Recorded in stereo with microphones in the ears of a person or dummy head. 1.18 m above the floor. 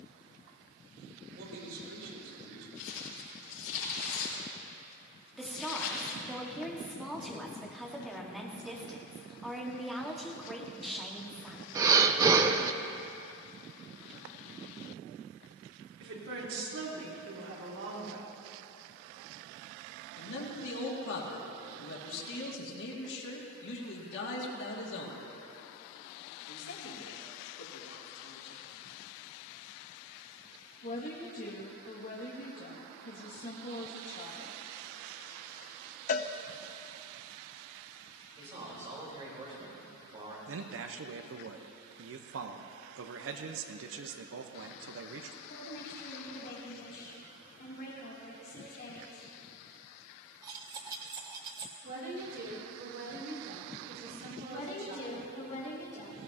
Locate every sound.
1.3 s a man speaking: 80° right, 6 m
2.8 s crumpling: 80° left, 5 m
5.4 s a woman speaking: centre (ahead or behind), 1.7 m
11.8 s breathing: 20° right (ahead or behind), 0.6 m
16.0 s a woman speaking: 80° right, 4 m
20.2 s a man speaking: 70° left (ahead or behind), 2.5 m
26.5 s a woman speaking: 80° left, 3 m
30.8 s a woman speaking: 35° left (ahead or behind), 2.0 m
36.1 s a cowbell: 35° left (ahead or behind), 0.6 m
38.4 s a man speaking: 35° right (ahead or behind), 4 m
40.5 s a man speaking: 70° right (ahead or behind), 0.9 m
45.5 s a woman speaking: 45° left (ahead or behind), 3 m
50.4 s cutlery clinking: 20° right (ahead or behind), 1.2 m
51.8 s a woman speaking: 50° right (ahead or behind), 3 m
54.5 s a woman speaking: 35° left (ahead or behind), 3 m